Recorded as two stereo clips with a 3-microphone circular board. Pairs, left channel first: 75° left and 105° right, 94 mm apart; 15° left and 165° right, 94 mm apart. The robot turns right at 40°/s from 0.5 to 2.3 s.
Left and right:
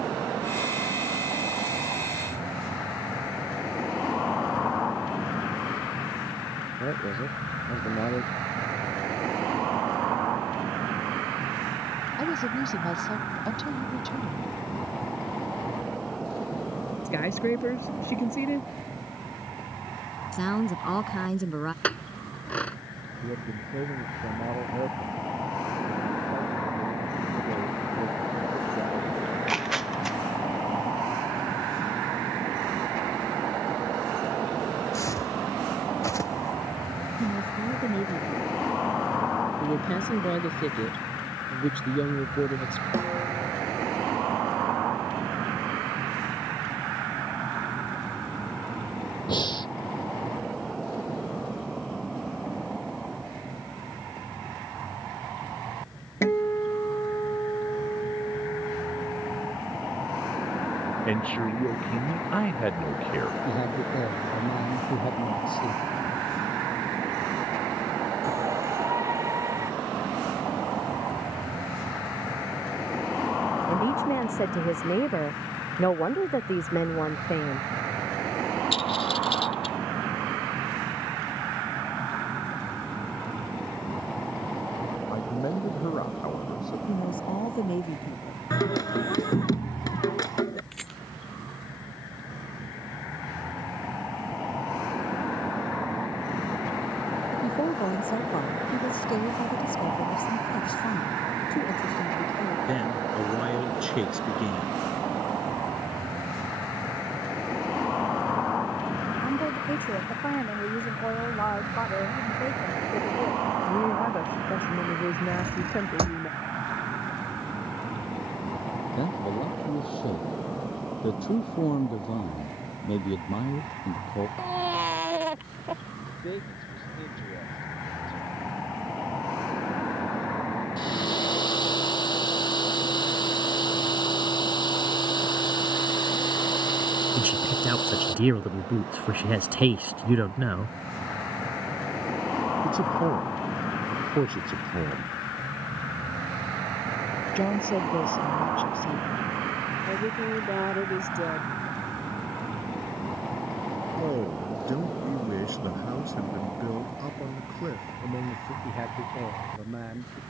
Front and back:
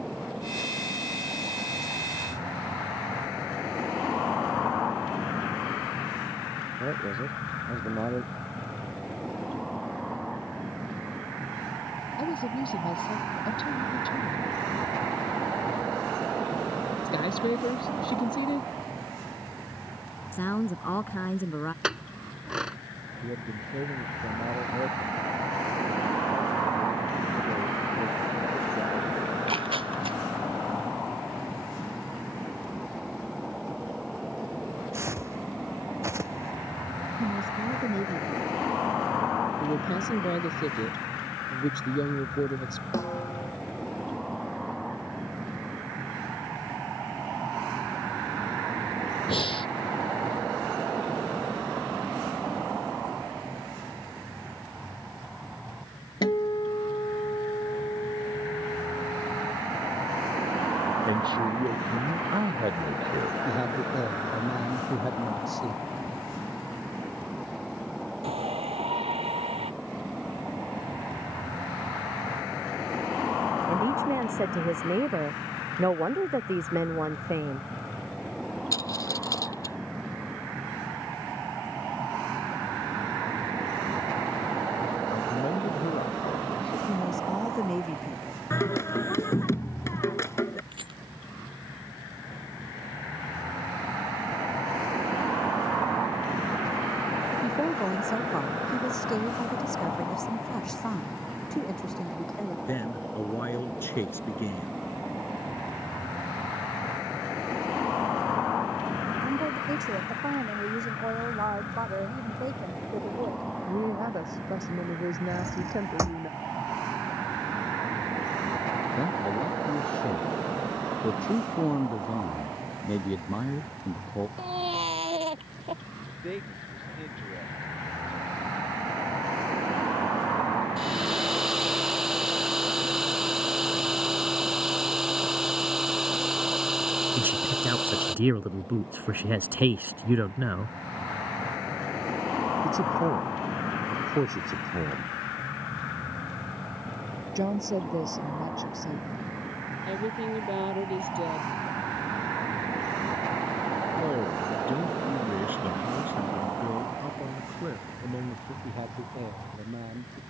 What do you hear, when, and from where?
6.8 s a man speaking: 115° left
12.2 s a woman speaking: 10° right
17.1 s a man speaking: 20° left
20.3 s a woman speaking: straight ahead
21.8 s a clink: 125° left
23.2 s a man speaking: 130° right
29.2 s tearing paper: 170° left
34.9 s footsteps: 130° left; by 36.5 s 135° left
37.2 s a woman speaking: 165° right
39.6 s a woman speaking: 5° left
42.9 s a snare drum: 40° right
49.3 s breathing: 40° left
56.2 s a guitar: 20° left
61.0 s a man speaking: 150° left
63.5 s a man speaking: 105° left
68.2 s a shout: 165° right
73.7 s a woman speaking: 135° left
78.7 s a dropped coin: 70° left
85.1 s a man speaking: 30° left
86.9 s a woman speaking: 100° left
88.5 s singing: 60° left
90.7 s a rattle: 160° left
97.3 s a woman speaking: 100° left
102.7 s a man speaking: 30° right
109.2 s a woman speaking: 145° left
113.7 s a woman speaking: 145° left
115.3 s a drawer: 105° right
119.0 s a man speaking: 95° left
124.4 s a baby crying: 175° right
126.0 s a man speaking: 115° left
130.8 s a hair dryer: 110° left
137.2 s a man speaking: 145° right
142.6 s a man speaking: 115° right
147.3 s a woman speaking: 150° left
149.9 s a woman speaking: 165° right
154.0 s a man speaking: 110° right
158.6 s a man speaking: straight behind